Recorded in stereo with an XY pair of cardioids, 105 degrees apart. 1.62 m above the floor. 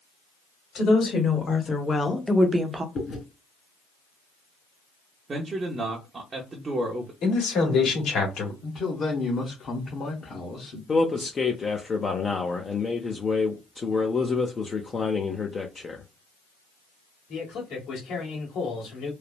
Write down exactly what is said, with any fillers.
To those who know Arthur well, it would be impossible. Venture to knock at the door open. In this foundation chapter, until then you must come to my palace. Philip escaped after about an hour and made his way to where Elizabeth was reclining in her deck chair. The Ecliptic was carrying coals from New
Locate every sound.
0.8 s a woman speaking: 50° left, 1.7 m; by 2.9 s 40° right, 0.7 m
3.0 s chewing: 45° left, 2 m
5.3 s a man speaking: 35° right, 0.7 m
7.2 s a man speaking: 70° left, 1.7 m
8.6 s a man speaking: 50° left, 1.2 m
10.9 s a man speaking: 30° left, 0.6 m
17.3 s a man speaking: 65° left, 1.6 m